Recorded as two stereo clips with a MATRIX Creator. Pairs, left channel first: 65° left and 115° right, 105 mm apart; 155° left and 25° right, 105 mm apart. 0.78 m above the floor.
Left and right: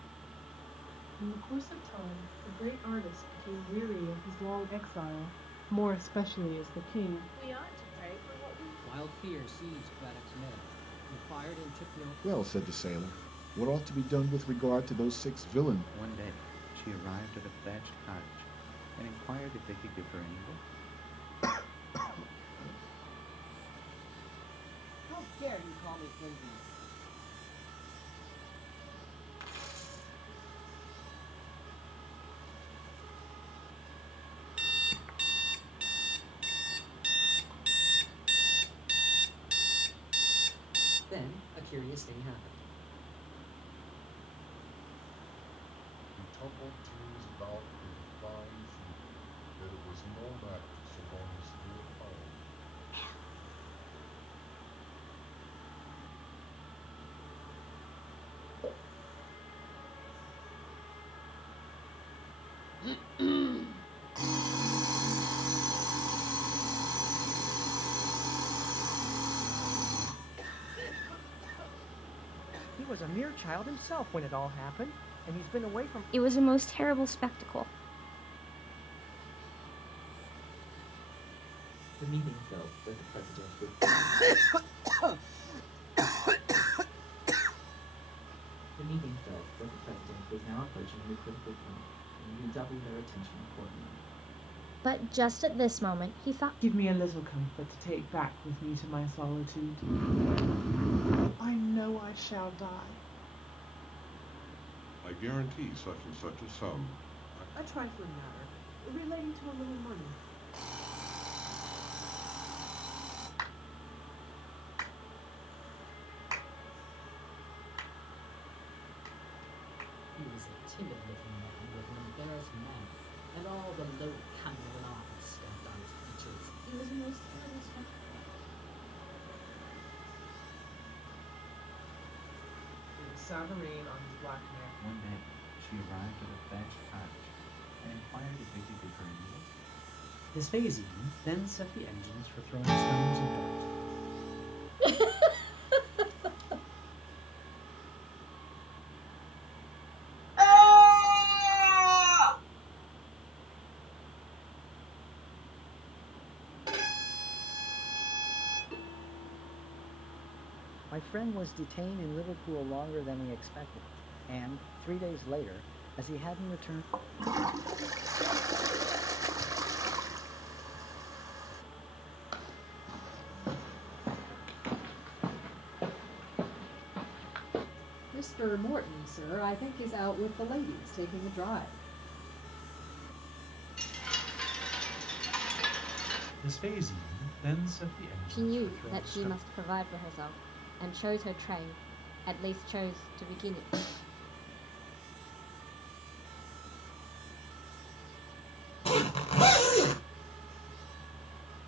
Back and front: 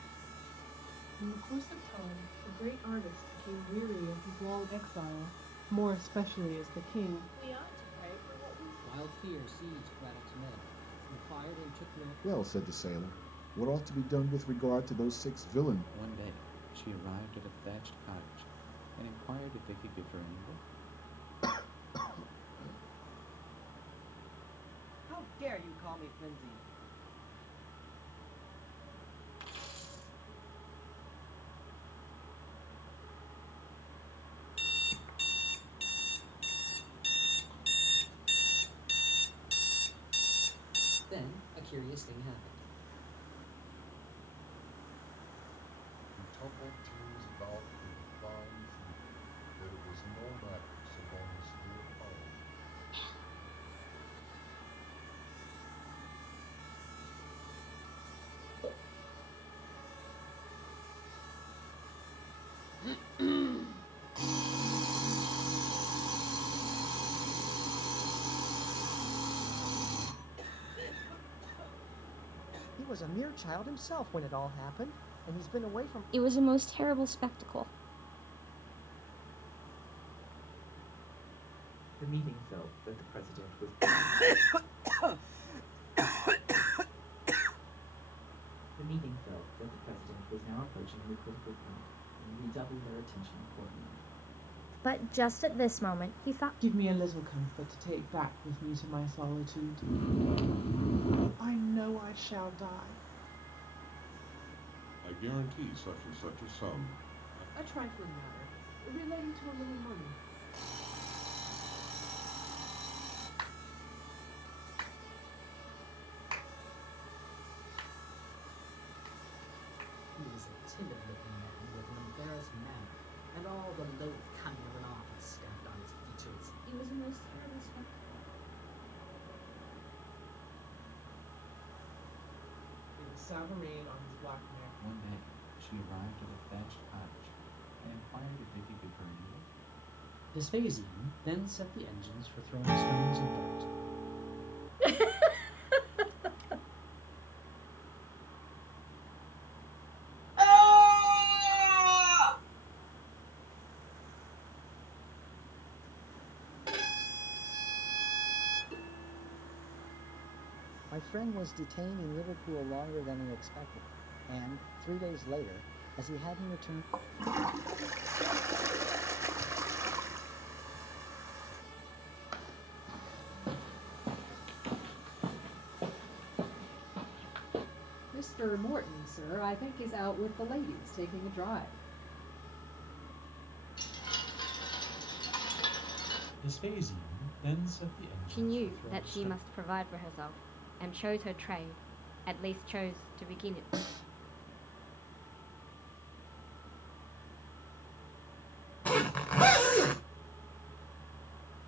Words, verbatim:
In the course of time, the great artist became weary of his long exile, more especially as the king. We ought to pray for what we... Wild fear seized Braddock's men, who fired and took no... Well, said the sailor, what ought to be done with regard to those six villains? One day, she arrived at a thatched cottage, and inquired if they could give her any work. How dare you call me flimsy? Then, a curious thing happened. We tumbled teams about in a fine field, yet it was no matter so long as through it found. He was a mere child himself when it all happened, and he's been away from... It was a most terrible spectacle. The meeting felt that the president was... The meeting felt that the president was now approaching the critical point, and redoubled their attention accordingly. But just at this moment, he thought... Give me a little comfort to take back with me to my solitude. I know I shall die. I guarantee such and such a sum. A trifling matter, relating to a little money. He was a timid-looking man with an embarrassed manner, and all the low cunning of an artist stamped on his features. It was a most terrible spectacle. It was Savareen on his black mare. One day, she arrived at a thatched cottage, and inquired if they could give her any work. Vespasian then set the engines for throwing stones and dirt. My friend was detained in Liverpool longer than he expected, and three days later, as he hadn't returned... Mister Morton, sir, I think is out with the ladies, taking a drive. Vespasian then set the engines... She knew that she must provide for herself, and chose her trade, at least chose to begin it.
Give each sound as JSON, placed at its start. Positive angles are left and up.
{"t": 1.2, "sound": "a woman speaking", "azimuth_deg": -60, "distance_m": 4.5}
{"t": 7.4, "sound": "a woman speaking", "azimuth_deg": -20, "distance_m": 2.5}
{"t": 8.8, "sound": "a man speaking", "azimuth_deg": -20, "distance_m": 1.3}
{"t": 12.2, "sound": "a man speaking", "azimuth_deg": 145, "distance_m": 0.8}
{"t": 15.9, "sound": "a man speaking", "azimuth_deg": -40, "distance_m": 0.9}
{"t": 21.4, "sound": "a cough", "azimuth_deg": 120, "distance_m": 1.1}
{"t": 25.1, "sound": "a man speaking", "azimuth_deg": 55, "distance_m": 1.9}
{"t": 29.4, "sound": "a dropped coin", "azimuth_deg": -55, "distance_m": 5.0}
{"t": 34.6, "sound": "an alarm clock", "azimuth_deg": 165, "distance_m": 0.7}
{"t": 41.1, "sound": "a man speaking", "azimuth_deg": -50, "distance_m": 3.5}
{"t": 46.1, "sound": "a man speaking", "azimuth_deg": 115, "distance_m": 3.5}
{"t": 52.9, "sound": "whispering", "azimuth_deg": 5, "distance_m": 1.4}
{"t": 58.6, "sound": "a pop", "azimuth_deg": -30, "distance_m": 5.0}
{"t": 62.8, "sound": "throat clearing", "azimuth_deg": 105, "distance_m": 0.9}
{"t": 64.2, "sound": "an alarm clock", "azimuth_deg": -65, "distance_m": 5.0}
{"t": 70.4, "sound": "a cough", "azimuth_deg": -35, "distance_m": 3.5}
{"t": 72.8, "sound": "a man speaking", "azimuth_deg": 135, "distance_m": 0.7}
{"t": 76.1, "sound": "a woman speaking", "azimuth_deg": -10, "distance_m": 0.6}
{"t": 82.0, "sound": "a man speaking", "azimuth_deg": 95, "distance_m": 2.5}
{"t": 83.8, "sound": "a cough", "azimuth_deg": -75, "distance_m": 0.6}
{"t": 88.8, "sound": "a man speaking", "azimuth_deg": -25, "distance_m": 3.0}
{"t": 94.8, "sound": "a woman speaking", "azimuth_deg": -145, "distance_m": 0.7}
{"t": 96.6, "sound": "a woman speaking", "azimuth_deg": 5, "distance_m": 1.4}
{"t": 99.8, "sound": "snoring", "azimuth_deg": 150, "distance_m": 1.5}
{"t": 101.4, "sound": "a woman speaking", "azimuth_deg": 20, "distance_m": 1.7}
{"t": 105.0, "sound": "a man speaking", "azimuth_deg": -15, "distance_m": 1.6}
{"t": 107.5, "sound": "a woman speaking", "azimuth_deg": -55, "distance_m": 2.5}
{"t": 110.5, "sound": "an alarm clock", "azimuth_deg": -35, "distance_m": 2.0}
{"t": 113.4, "sound": "a clap", "azimuth_deg": -60, "distance_m": 5.5}
{"t": 120.2, "sound": "a man speaking", "azimuth_deg": -75, "distance_m": 3.0}
{"t": 126.7, "sound": "a woman speaking", "azimuth_deg": -65, "distance_m": 5.0}
{"t": 133.0, "sound": "a woman speaking", "azimuth_deg": -20, "distance_m": 3.5}
{"t": 134.8, "sound": "a man speaking", "azimuth_deg": -45, "distance_m": 5.0}
{"t": 140.3, "sound": "a man speaking", "azimuth_deg": 5, "distance_m": 1.7}
{"t": 142.6, "sound": "a guitar", "azimuth_deg": -30, "distance_m": 0.6}
{"t": 144.8, "sound": "a giggle", "azimuth_deg": -95, "distance_m": 0.8}
{"t": 150.4, "sound": "a scream", "azimuth_deg": -60, "distance_m": 5.5}
{"t": 156.7, "sound": "a violin", "azimuth_deg": -65, "distance_m": 3.5}
{"t": 158.7, "sound": "a bell", "azimuth_deg": -15, "distance_m": 3.5}
{"t": 160.9, "sound": "a man speaking", "azimuth_deg": -5, "distance_m": 0.6}
{"t": 166.9, "sound": "a toilet flushing", "azimuth_deg": -75, "distance_m": 0.6}
{"t": 172.3, "sound": "footsteps", "azimuth_deg": -75, "distance_m": 1.5}
{"t": 178.1, "sound": "a woman speaking", "azimuth_deg": 110, "distance_m": 1.6}
{"t": 183.8, "sound": "a chime", "azimuth_deg": 145, "distance_m": 1.3}
{"t": 186.4, "sound": "a man speaking", "azimuth_deg": 165, "distance_m": 1.6}
{"t": 188.3, "sound": "a woman speaking", "azimuth_deg": -95, "distance_m": 0.9}
{"t": 193.7, "sound": "a snare drum", "azimuth_deg": 20, "distance_m": 1.5}
{"t": 198.8, "sound": "a zipper", "azimuth_deg": 80, "distance_m": 1.9}